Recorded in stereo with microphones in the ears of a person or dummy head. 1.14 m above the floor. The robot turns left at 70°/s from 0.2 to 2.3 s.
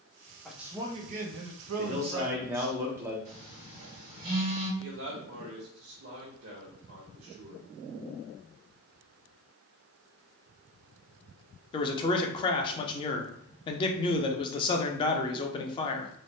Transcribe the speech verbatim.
I swung again, and it The fell in hillside now fragments. looked like He allowed Marius to slide down on the shore. There was a terrific crash much nearer, and Dick knew that it was the Southern batteries opening fire.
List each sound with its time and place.
0.5 s a man speaking: 5° left, 0.6 m; by 2.7 s 125° right, 0.6 m
1.8 s a man speaking: 130° right, 0.6 m; by 3.1 s 165° right, 0.6 m
3.2 s a phone buzzing: 40° right (ahead or behind), 1.3 m
4.8 s a man speaking: 70° right (ahead or behind), 1.0 m
11.7 s a man speaking: 25° left (ahead or behind), 0.5 m